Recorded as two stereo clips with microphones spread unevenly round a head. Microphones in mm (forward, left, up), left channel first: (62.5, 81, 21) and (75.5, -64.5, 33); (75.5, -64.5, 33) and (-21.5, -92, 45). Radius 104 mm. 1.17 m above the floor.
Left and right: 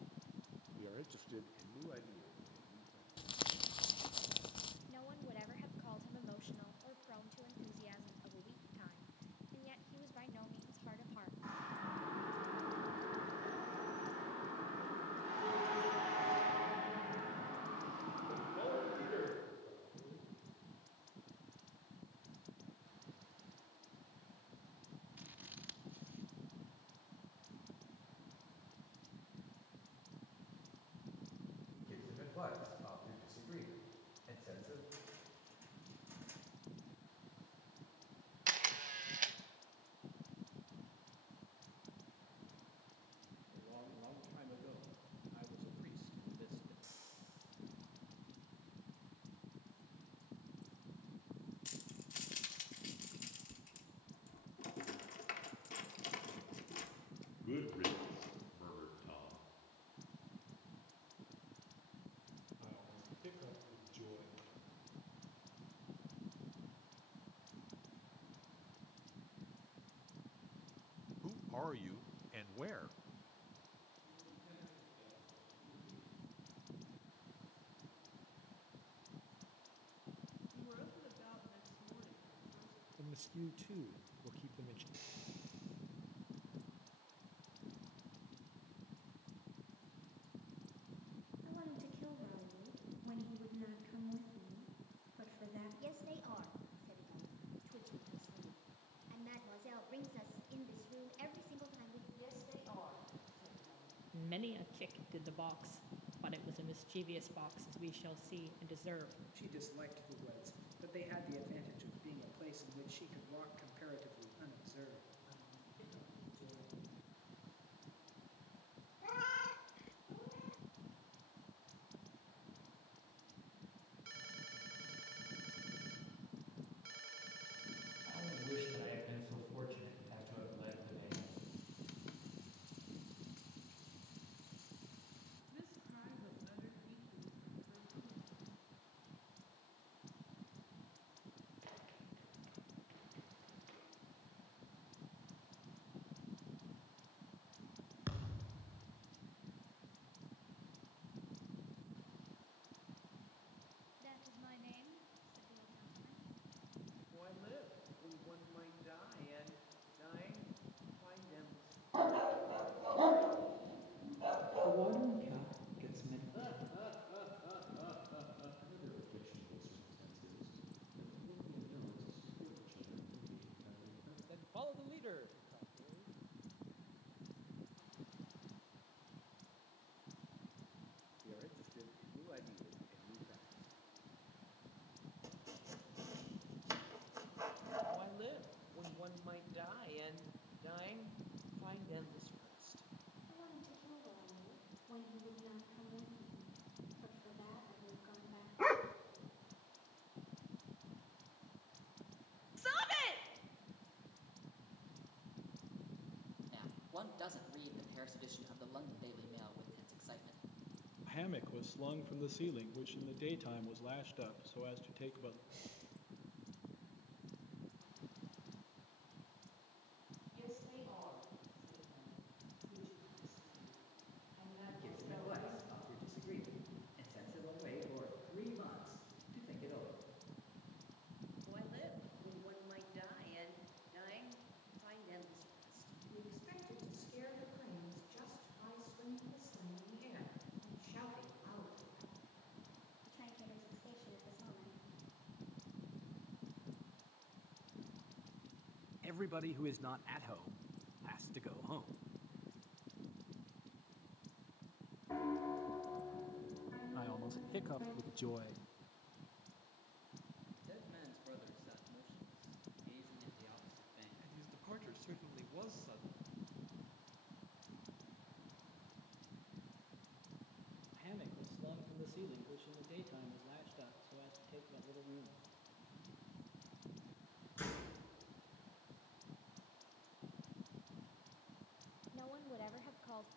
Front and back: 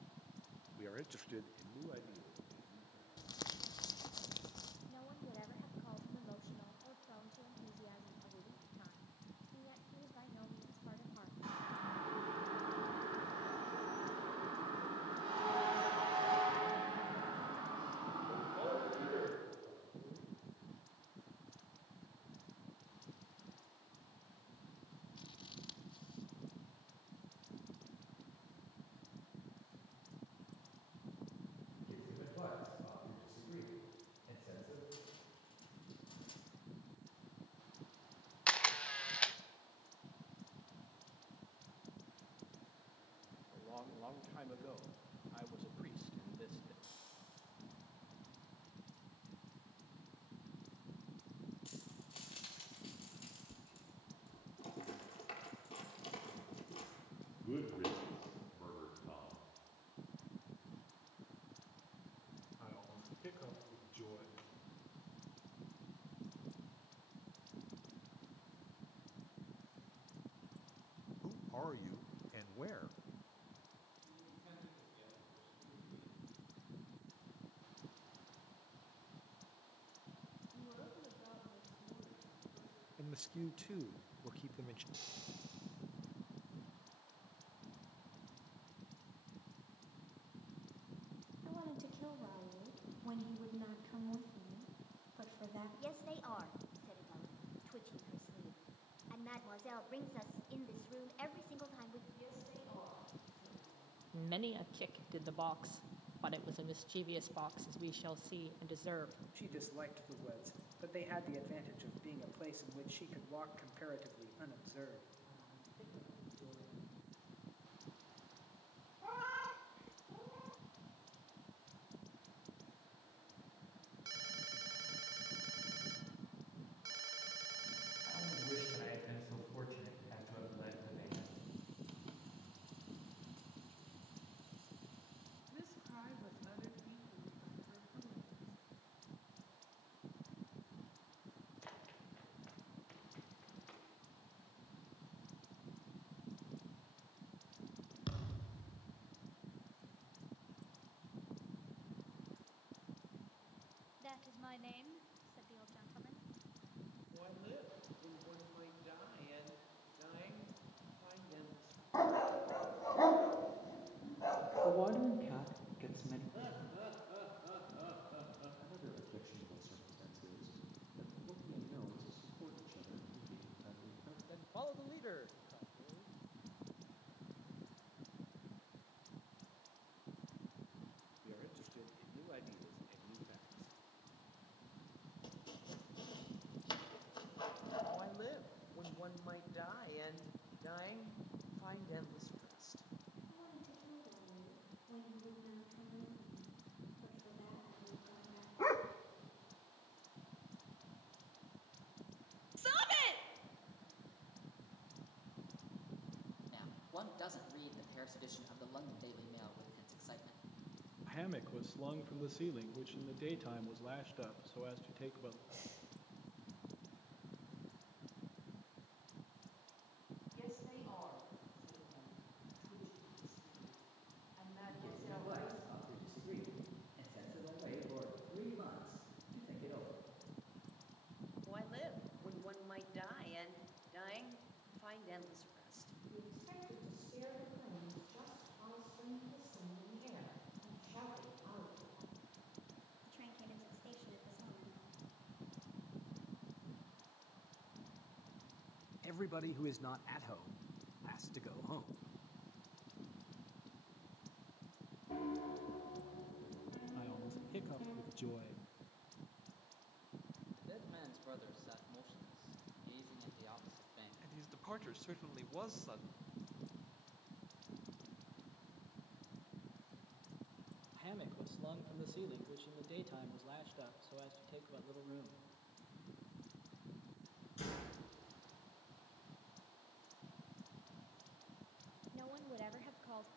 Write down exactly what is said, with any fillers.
We are interested in new ideas and new techniques. No one would ever have called him emotional or prone to enthusiasm for Louis Vuitton, and yet he was by no means hard of heart. Give them advice after disagreement. Incentive. A long, long time ago, I was a priest in this village. Good riddance, murmured Tom. I almost hiccup with joy. Who are you and where? We will present ourselves to the queen. We were up and about next morning when the first... And Maskew, too, will keep them in... I wanted to kill Raoul when he would not come with me, but for that... Yes, they are, said Adela, twitching her sleeve. And Mademoiselle brings us in this room every single time we... Yes, they are, said Adela. Many a kick did the box, but it was a mischievous box, as we shall see, and deserve. She disliked the woods, but they had the advantage of being a place in which she could walk comparatively unobserved. I almost hiccup with joy. I only wish that I had been so fortunate as to have led the band. This cry was uttered usually by her grooms. That is my name, said the old gentleman. One lives when one might die, and dying finds ends. The wandering cat gets many... Another affliction of circumstance is that before the unknowns support the children in being family friendly. Then follow the leader, cowboy. We are interested in new ideas and new facts. Why live when one might die, and dying find endless rest? I wanted to kill Raoul when he would not come with me, but for that I would have gone back. Stop it! Now, one doesn't read the Paris edition of the London Daily Mail with tense excitement. A hammock was slung from the ceiling, which in the daytime was lashed up so as to take but... Yes, they are, said Adela, twitching her sleeve. And Mademoiselle... Give them advice after disagreement, and sends them away for three months to think it over. Why live when one might die, and dying find endless rest? We expected to scare the cranes just by swinging the stone in the air and shouting out to them. The train caters its station at this moment. Everybody who is not at home has to go home. I almost hiccup with joy. The dead man's brother sat motionless, gazing at the opposite bank. And his departure certainly was sudden. A hammock was slung from the ceiling, which in the daytime was lashed up so as to take but little room. No one would ever have called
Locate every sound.
0.8 s a man speaking: 40° right, 1.0 m; by 3.4 s 165° left, 3 m
3.2 s crumpling: 50° left, 0.5 m
4.9 s a woman speaking: 70° left, 1.1 m
11.4 s a siren: 160° right, 7 m; by 19.3 s 130° right, 8.5 m
18.3 s a man speaking: 145° left, 4 m
25.2 s scissors: 15° right, 1.0 m
31.7 s a man speaking: 25° left, 7 m
34.9 s a cupboard door: 10° right, 2.5 m
38.5 s a camera shutter: 60° right, 1.1 m
43.5 s a man speaking: 85° right, 2.5 m
46.8 s frying: 20° right, 5 m
51.6 s keys jangling: 70° left, 1.8 m
57.4 s a man speaking: 95° left, 2 m
62.6 s a man speaking: 55° right, 4.5 m
64.4 s a pop: 50° right, 4 m
71.2 s a man speaking: 5° left, 0.5 m
74.0 s a man speaking: 145° right, 9.5 m
80.5 s a woman speaking: 80° left, 2.5 m
83.0 s a man speaking: 80° right, 0.7 m
84.9 s frying: 130° right, 3.5 m
91.5 s a woman speaking: 120° right, 3 m
95.8 s a woman speaking: 60° right, 2.0 m
102.2 s a woman speaking: 30° left, 9 m
104.1 s a woman speaking: 125° right, 0.9 m
109.3 s a man speaking: 95° right, 2 m
115.2 s a man speaking: 120° left, 4.5 m
119.0 s a cat meowing: 125° left, 0.6 m
124.0 s a ringtone: 120° right, 1.4 m
128.1 s a man speaking: 35° right, 9 m
131.1 s a running tap: 135° left, 0.7 m
135.5 s a woman speaking: 110° right, 2.5 m
141.6 s running footsteps: 60° right, 6 m
148.1 s a thud: 15° right, 3.5 m
154.0 s a woman speaking: 80° right, 1.2 m
157.1 s a woman speaking: 175° left, 3 m
161.9 s a dog barking: 40° right, 3 m
164.6 s a woman speaking: 60° right, 2.5 m
166.3 s laughter: 160° left, 2 m
168.6 s a man speaking: 115° right, 3 m
174.3 s a man speaking: 35° right, 0.8 m
181.2 s a man speaking: 165° right, 1.3 m
185.2 s chopping: 15° right, 2.0 m
187.9 s a woman speaking: 35° right, 1.4 m
193.3 s a woman speaking: 40° left, 4 m
198.6 s a dog barking: 5° left, 0.6 m
202.6 s a shout: 175° right, 0.9 m
206.5 s a man speaking: 25° right, 3 m
211.1 s a man speaking: 105° left, 1.0 m
215.5 s breathing: 105° right, 5 m
220.3 s a woman speaking: 50° right, 10 m
224.7 s a man speaking: 145° left, 3.5 m
231.5 s a woman speaking: 70° right, 2.5 m
236.1 s a woman speaking: 130° left, 4.5 m
243.0 s a woman speaking: 165° left, 3 m
249.0 s a man speaking: 10° right, 0.7 m
255.1 s a piano: 25° left, 3 m
256.9 s a man speaking: 35° left, 0.5 m
260.6 s a man speaking: 120° right, 2.5 m
264.2 s a man speaking: 75° right, 1.3 m
270.9 s a man speaking: 135° right, 1.7 m
277.6 s a door slam: 20° left, 9.5 m
282.1 s a woman speaking: 160° left, 0.7 m